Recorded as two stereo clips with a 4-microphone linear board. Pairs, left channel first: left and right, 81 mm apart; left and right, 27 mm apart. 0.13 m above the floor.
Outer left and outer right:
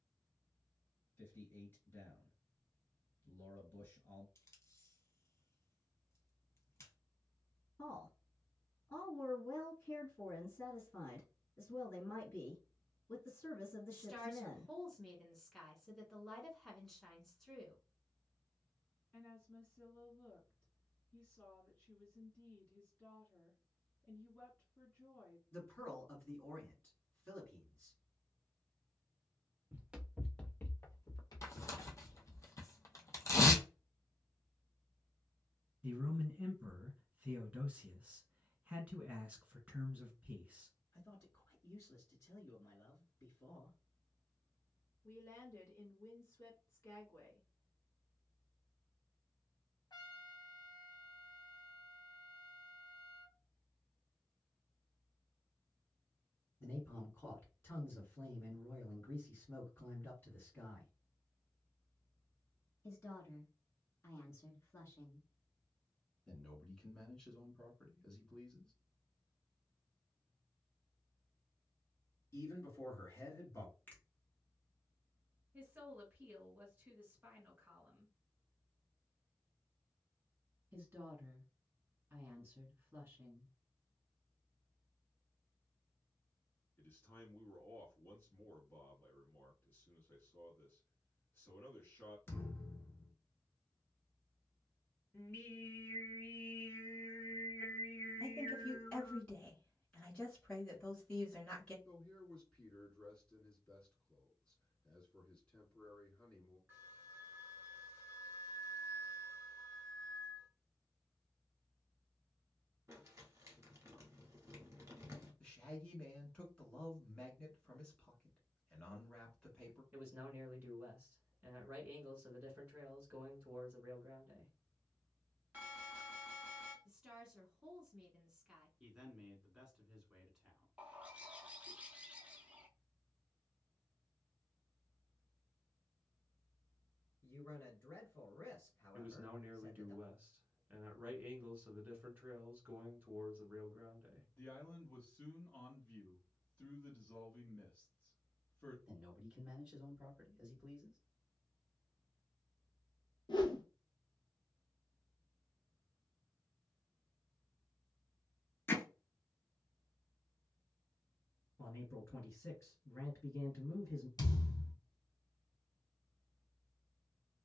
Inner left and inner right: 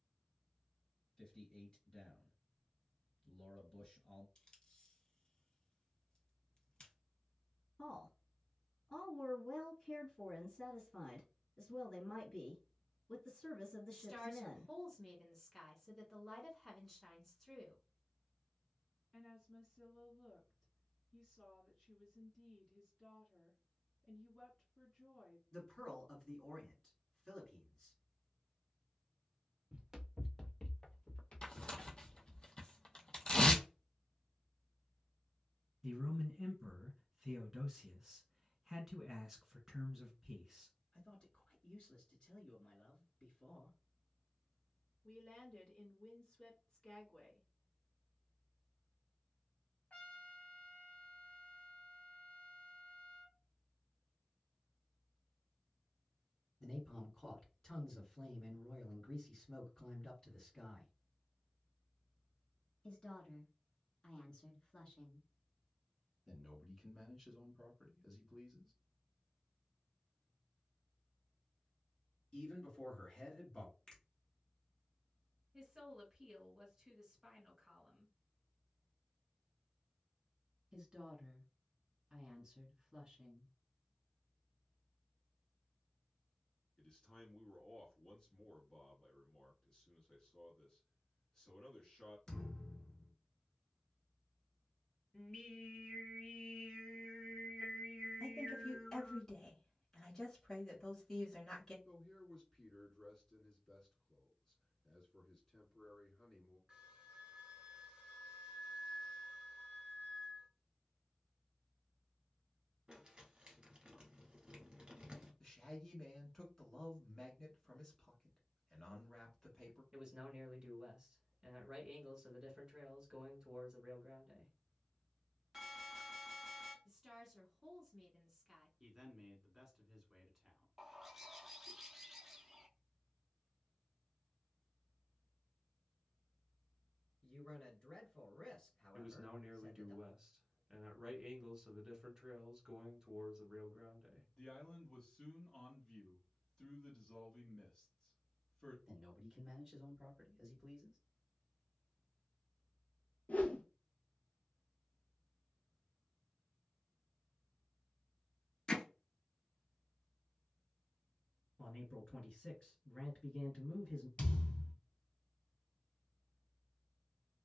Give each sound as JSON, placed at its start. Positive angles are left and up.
{"t": 1.2, "sound": "a man speaking", "side_deg": 25, "distance_m": 2.0}
{"t": 4.3, "sound": "tape being pulled", "side_deg": 35, "distance_m": 1.7}
{"t": 7.8, "sound": "a woman speaking", "side_deg": 30, "distance_m": 2.0}
{"t": 13.9, "sound": "a woman speaking", "side_deg": 5, "distance_m": 1.3}
{"t": 19.1, "sound": "a woman speaking", "side_deg": 20, "distance_m": 1.9}
{"t": 25.5, "sound": "a man speaking", "side_deg": 25, "distance_m": 2.0}
{"t": 29.7, "sound": "running footsteps", "side_deg": -30, "distance_m": 0.5}
{"t": 31.4, "sound": "tearing paper", "side_deg": 40, "distance_m": 0.7}
{"t": 35.8, "sound": "a man speaking", "side_deg": -15, "distance_m": 1.8}
{"t": 40.9, "sound": "a man speaking", "side_deg": 35, "distance_m": 1.8}
{"t": 45.0, "sound": "a woman speaking", "side_deg": 40, "distance_m": 1.5}
{"t": 49.9, "sound": "a trumpet", "side_deg": 65, "distance_m": 0.9}
{"t": 56.6, "sound": "a man speaking", "side_deg": 30, "distance_m": 2.0}
{"t": 62.8, "sound": "a woman speaking", "side_deg": 35, "distance_m": 1.3}
{"t": 66.3, "sound": "a man speaking", "side_deg": 10, "distance_m": 1.2}
{"t": 72.3, "sound": "a man speaking", "side_deg": 35, "distance_m": 2.0}
{"t": 73.9, "sound": "a finger snap", "side_deg": 25, "distance_m": 1.1}
{"t": 75.5, "sound": "a woman speaking", "side_deg": -20, "distance_m": 1.5}
{"t": 80.7, "sound": "a woman speaking", "side_deg": -25, "distance_m": 1.3}
{"t": 86.8, "sound": "a man speaking", "side_deg": 30, "distance_m": 1.5}
{"t": 92.3, "sound": "a thud", "side_deg": 30, "distance_m": 0.9}
{"t": 95.1, "sound": "singing", "side_deg": 30, "distance_m": 2.0}
{"t": 98.2, "sound": "a woman speaking", "side_deg": 15, "distance_m": 1.5}
{"t": 101.8, "sound": "a man speaking", "side_deg": 15, "distance_m": 1.7}
{"t": 106.7, "sound": "a flute", "side_deg": -25, "distance_m": 1.8}
{"t": 112.9, "sound": "crumpling", "side_deg": -35, "distance_m": 1.3}
{"t": 115.4, "sound": "a man speaking", "side_deg": 15, "distance_m": 1.1}
{"t": 119.9, "sound": "a man speaking", "side_deg": -20, "distance_m": 1.1}
{"t": 125.5, "sound": "an alarm", "side_deg": -20, "distance_m": 1.6}
{"t": 126.8, "sound": "a woman speaking", "side_deg": -10, "distance_m": 1.1}
{"t": 128.8, "sound": "a man speaking", "side_deg": -5, "distance_m": 1.1}
{"t": 130.8, "sound": "a bird", "side_deg": -15, "distance_m": 0.6}
{"t": 137.2, "sound": "a man speaking", "side_deg": 25, "distance_m": 1.9}
{"t": 138.9, "sound": "a man speaking", "side_deg": -20, "distance_m": 1.1}
{"t": 144.4, "sound": "a man speaking", "side_deg": 20, "distance_m": 1.2}
{"t": 148.9, "sound": "a man speaking", "side_deg": -10, "distance_m": 1.7}
{"t": 153.3, "sound": "a whoosh", "side_deg": 70, "distance_m": 0.6}
{"t": 158.7, "sound": "hammering", "side_deg": 30, "distance_m": 0.7}
{"t": 161.6, "sound": "a man speaking", "side_deg": 35, "distance_m": 2.0}
{"t": 164.2, "sound": "a thud", "side_deg": 55, "distance_m": 1.5}